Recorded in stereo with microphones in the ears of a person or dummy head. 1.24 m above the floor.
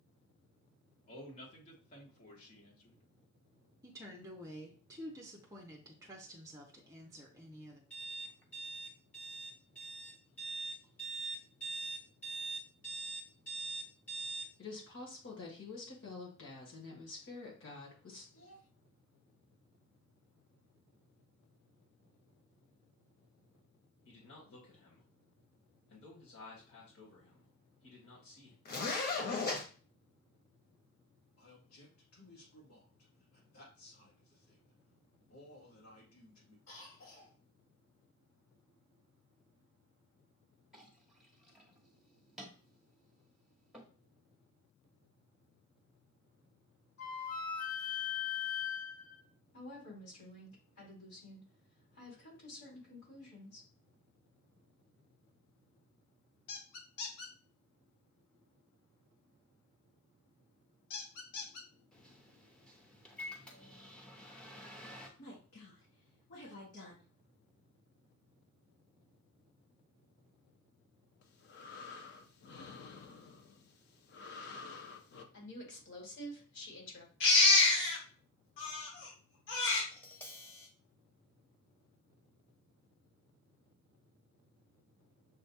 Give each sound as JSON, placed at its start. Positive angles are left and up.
{"t": 1.1, "sound": "a man speaking", "side_deg": 45, "distance_m": 1.1}
{"t": 3.8, "sound": "a woman speaking", "side_deg": -10, "distance_m": 0.6}
{"t": 7.9, "sound": "an alarm clock", "side_deg": 10, "distance_m": 1.1}
{"t": 14.6, "sound": "a woman speaking", "side_deg": 60, "distance_m": 1.4}
{"t": 18.3, "sound": "a child speaking", "side_deg": 80, "distance_m": 3.0}
{"t": 24.1, "sound": "a man speaking", "side_deg": 55, "distance_m": 1.6}
{"t": 28.6, "sound": "a zipper", "side_deg": 45, "distance_m": 0.9}
{"t": 31.4, "sound": "a man speaking", "side_deg": 80, "distance_m": 2.0}
{"t": 36.7, "sound": "a cough", "side_deg": 75, "distance_m": 2.5}
{"t": 40.7, "sound": "a clink", "side_deg": 0, "distance_m": 1.0}
{"t": 47.0, "sound": "a flute", "side_deg": 70, "distance_m": 1.3}
{"t": 49.5, "sound": "a woman speaking", "side_deg": 75, "distance_m": 3.5}
{"t": 56.5, "sound": "a squeak", "side_deg": 70, "distance_m": 1.0}
{"t": 61.9, "sound": "a microwave", "side_deg": 5, "distance_m": 0.8}
{"t": 65.2, "sound": "a woman speaking", "side_deg": 50, "distance_m": 1.4}
{"t": 71.2, "sound": "breathing", "side_deg": 55, "distance_m": 0.6}
{"t": 75.3, "sound": "a woman speaking", "side_deg": 75, "distance_m": 1.9}
{"t": 77.2, "sound": "a baby crying", "side_deg": 55, "distance_m": 1.4}
{"t": 79.9, "sound": "tapping", "side_deg": 5, "distance_m": 0.6}